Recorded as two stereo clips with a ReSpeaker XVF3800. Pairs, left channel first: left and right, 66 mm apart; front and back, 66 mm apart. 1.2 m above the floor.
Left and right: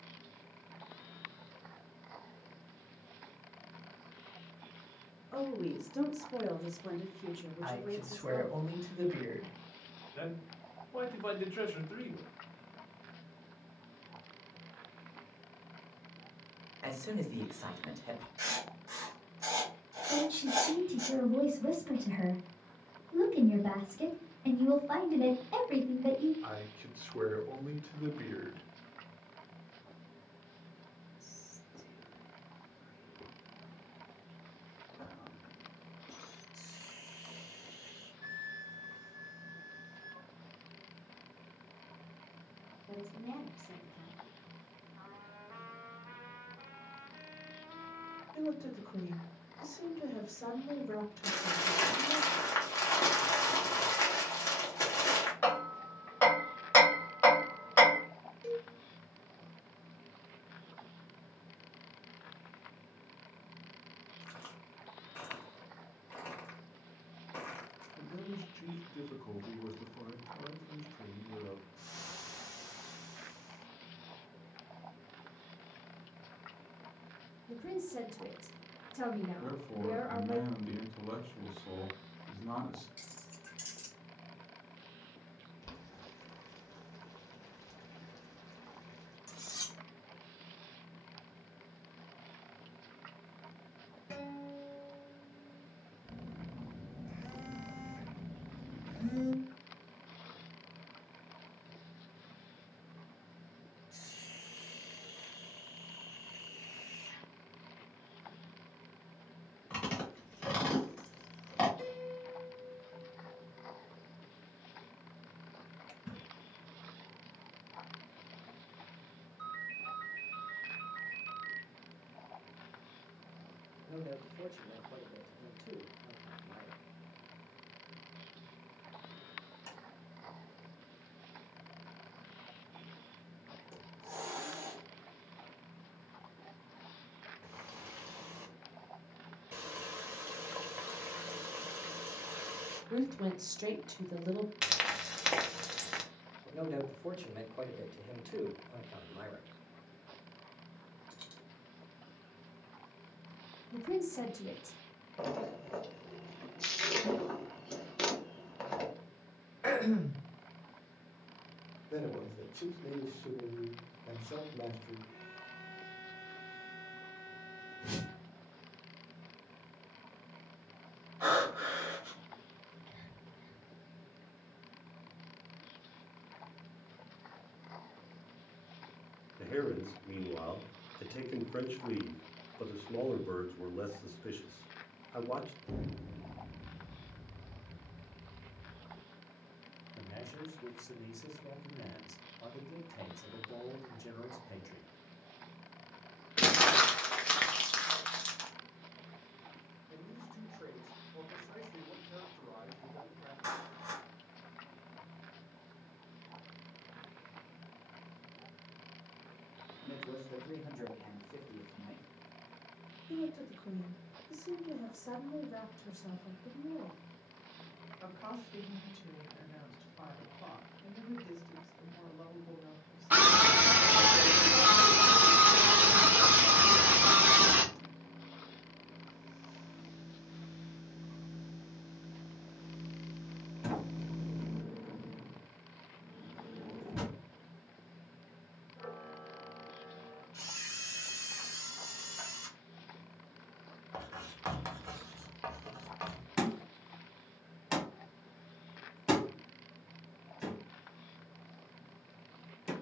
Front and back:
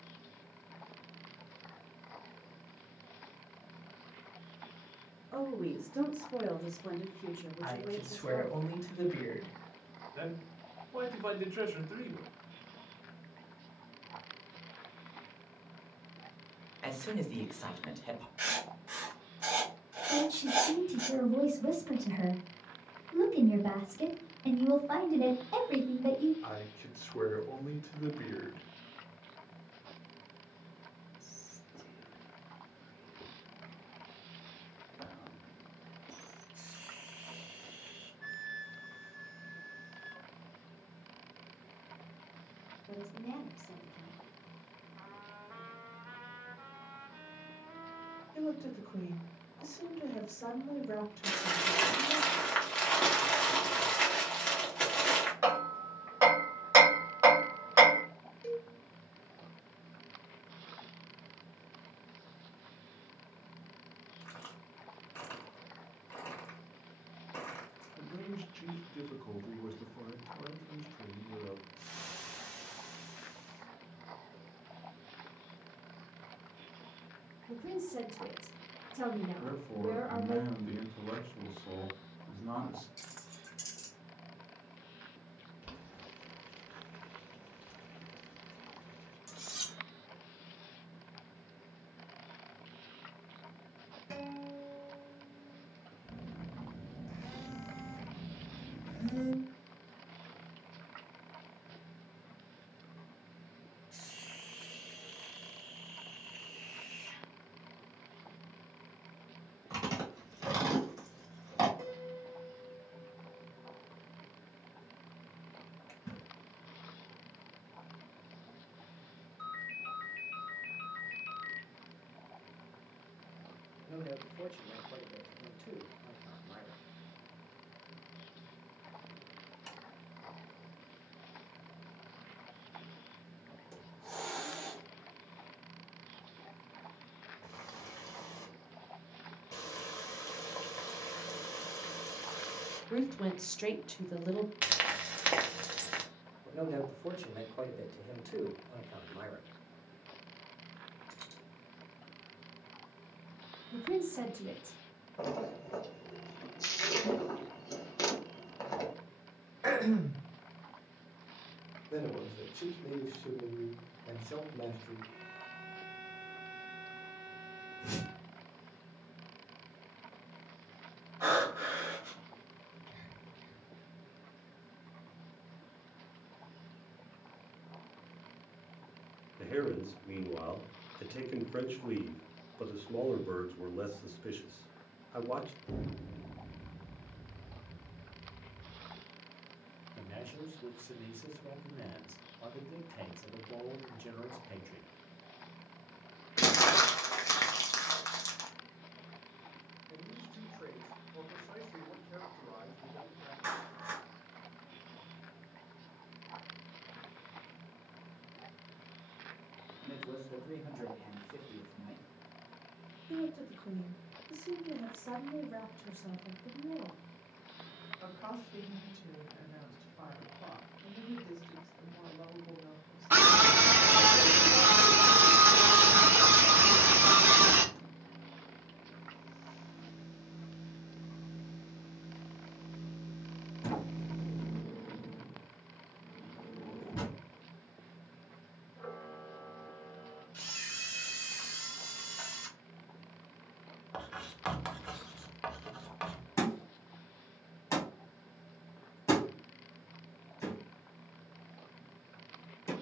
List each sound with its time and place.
5.3 s a woman speaking: straight behind, 0.9 m; by 8.6 s straight ahead, 1.3 m
7.6 s a man speaking: 40° right, 0.9 m
10.2 s a man speaking: 145° left, 0.8 m
16.8 s a man speaking: 80° right, 0.7 m
18.4 s writing: 120° right, 1.0 m
20.1 s a woman speaking: 160° right, 1.2 m
26.4 s a man speaking: 35° right, 0.6 m
31.2 s whispering: 45° left, 0.8 m
36.5 s a hiss: 115° left, 1.0 m
38.2 s a flute: 85° right, 0.6 m
42.9 s a woman speaking: 40° left, 1.3 m
45.0 s a trumpet: 130° right, 0.9 m
48.3 s a woman speaking: 45° left, 1.5 m
51.2 s crumpling: 70° left, 0.9 m
55.4 s hammering: 140° left, 1.1 m
58.4 s a cowbell: 40° right, 0.5 m
64.2 s a crack: 40° left, 1.7 m
68.0 s a man speaking: 100° left, 0.6 m
71.8 s frying: 75° left, 0.9 m
77.5 s a woman speaking: 160° left, 0.8 m
79.4 s a man speaking: 175° left, 0.6 m
83.0 s keys jangling: 30° right, 0.8 m
85.6 s boiling: 115° left, 0.7 m
89.3 s cutlery clinking: 95° left, 0.7 m
94.1 s a guitar: 145° left, 0.8 m
96.0 s a phone buzzing: 15° right, 1.2 m
103.9 s a hiss: 80° left, 0.9 m
109.7 s chewing: 160° left, 1.4 m
111.8 s a piano: straight behind, 0.5 m
115.9 s a splash: 10° right, 1.7 m
119.4 s a ringtone: 75° left, 1.1 m
123.8 s a man speaking: 105° right, 0.7 m
129.7 s tapping: 85° left, 0.6 m
133.7 s a hiss: 75° right, 0.7 m
137.4 s a running tap: 35° right, 0.7 m
142.9 s a woman speaking: 80° right, 0.6 m
144.6 s frying: 155° right, 0.6 m
146.4 s a man speaking: 155° right, 1.1 m
151.1 s a dropped coin: 155° right, 0.8 m
153.7 s a woman speaking: 125° left, 1.0 m
155.2 s a splash: 10° left, 0.7 m
159.6 s throat clearing: 160° left, 1.3 m
161.9 s a man speaking: 45° left, 1.4 m
165.1 s a violin: 120° left, 1.2 m
167.8 s a whoosh: 20° left, 1.5 m
171.2 s breathing: 145° right, 1.5 m
172.6 s whispering: 165° left, 1.4 m
179.4 s a man speaking: 135° left, 0.6 m
185.7 s an explosion: straight ahead, 0.7 m
189.9 s a man speaking: 125° left, 0.6 m
196.4 s crumpling: 20° left, 0.6 m
199.9 s a man speaking: 125° right, 0.8 m
203.4 s a clap: 130° right, 1.3 m
209.8 s a man speaking: 95° left, 0.7 m
213.1 s a woman speaking: 125° left, 0.9 m
218.0 s a woman speaking: 175° left, 1.2 m
223.1 s a scream: 140° right, 0.5 m
227.8 s a microwave: 175° left, 0.9 m
233.6 s a sliding door: 5° right, 1.5 m
238.8 s a camera shutter: 55° left, 1.9 m
240.3 s a camera shutter: 60° left, 1.6 m
243.9 s writing: 105° right, 0.6 m
246.4 s a thud: 5° right, 1.7 m